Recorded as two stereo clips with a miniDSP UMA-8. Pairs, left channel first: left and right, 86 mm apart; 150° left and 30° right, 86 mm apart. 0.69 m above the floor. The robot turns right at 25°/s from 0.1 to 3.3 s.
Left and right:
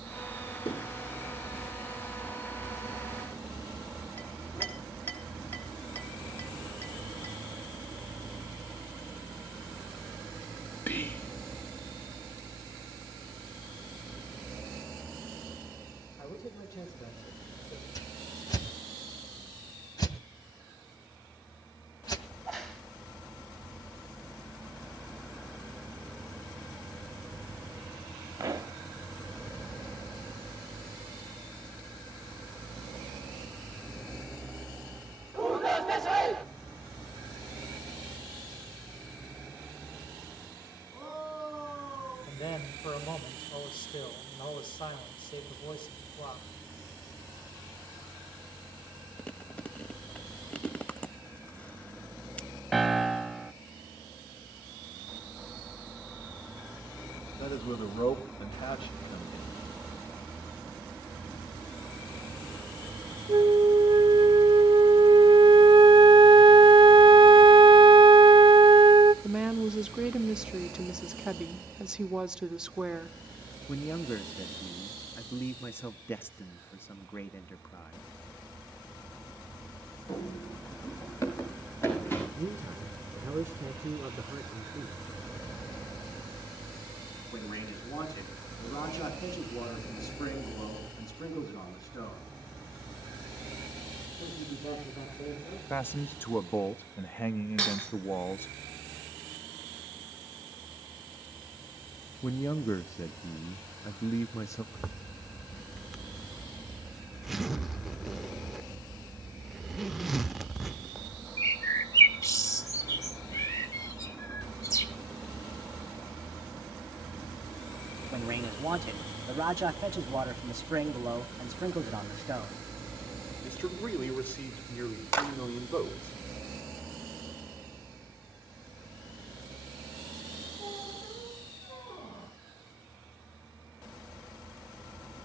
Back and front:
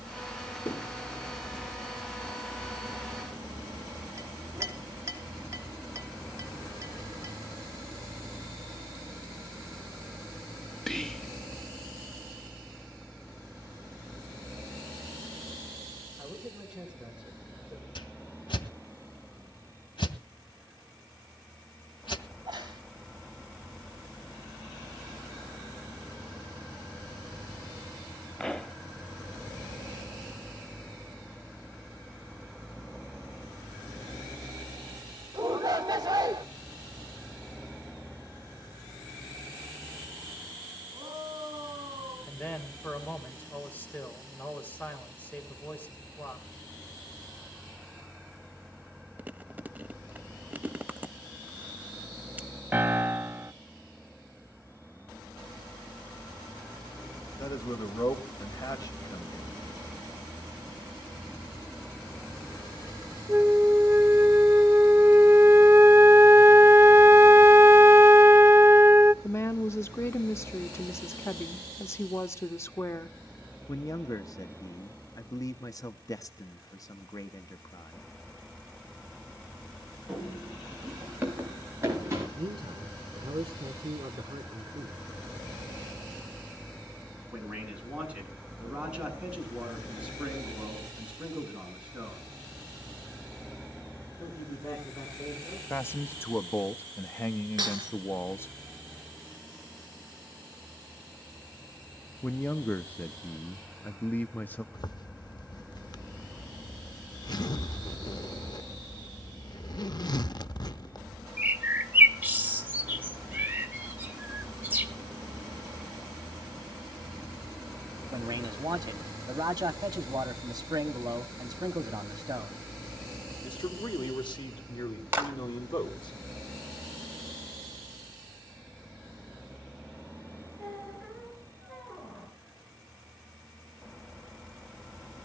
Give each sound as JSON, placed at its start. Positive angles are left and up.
{"t": 0.7, "sound": "a thud", "azimuth_deg": 80, "distance_m": 3.0}
{"t": 4.2, "sound": "a clink", "azimuth_deg": 25, "distance_m": 3.5}
{"t": 10.9, "sound": "whispering", "azimuth_deg": 75, "distance_m": 0.6}
{"t": 16.2, "sound": "a man speaking", "azimuth_deg": 45, "distance_m": 3.5}
{"t": 17.9, "sound": "a whoosh", "azimuth_deg": 130, "distance_m": 1.8}
{"t": 22.3, "sound": "a crack", "azimuth_deg": 5, "distance_m": 5.5}
{"t": 28.4, "sound": "a pop", "azimuth_deg": -135, "distance_m": 0.9}
{"t": 35.3, "sound": "a shout", "azimuth_deg": 5, "distance_m": 1.8}
{"t": 40.9, "sound": "a shout", "azimuth_deg": 0, "distance_m": 7.0}
{"t": 42.3, "sound": "a man speaking", "azimuth_deg": 80, "distance_m": 3.5}
{"t": 49.2, "sound": "chewing", "azimuth_deg": 25, "distance_m": 0.5}
{"t": 52.7, "sound": "a piano", "azimuth_deg": 0, "distance_m": 0.5}
{"t": 57.4, "sound": "a man speaking", "azimuth_deg": 105, "distance_m": 3.0}
{"t": 63.3, "sound": "a flute", "azimuth_deg": -90, "distance_m": 0.6}
{"t": 69.2, "sound": "a woman speaking", "azimuth_deg": -165, "distance_m": 1.0}
{"t": 73.7, "sound": "a man speaking", "azimuth_deg": 140, "distance_m": 0.9}
{"t": 80.1, "sound": "running footsteps", "azimuth_deg": 50, "distance_m": 6.5}
{"t": 82.4, "sound": "a man speaking", "azimuth_deg": -30, "distance_m": 1.5}
{"t": 87.3, "sound": "a man speaking", "azimuth_deg": 45, "distance_m": 8.5}
{"t": 94.2, "sound": "a man speaking", "azimuth_deg": 95, "distance_m": 9.5}
{"t": 95.7, "sound": "a man speaking", "azimuth_deg": 125, "distance_m": 0.7}
{"t": 97.6, "sound": "breaking glass", "azimuth_deg": 10, "distance_m": 6.5}
{"t": 102.2, "sound": "a man speaking", "azimuth_deg": 95, "distance_m": 0.5}
{"t": 104.7, "sound": "a zipper", "azimuth_deg": -175, "distance_m": 0.5}
{"t": 111.4, "sound": "a bird", "azimuth_deg": 35, "distance_m": 1.4}
{"t": 118.1, "sound": "a man speaking", "azimuth_deg": -45, "distance_m": 1.1}
{"t": 123.4, "sound": "a man speaking", "azimuth_deg": 160, "distance_m": 3.0}
{"t": 125.1, "sound": "a clap", "azimuth_deg": 30, "distance_m": 4.0}
{"t": 130.6, "sound": "a squeak", "azimuth_deg": 60, "distance_m": 5.5}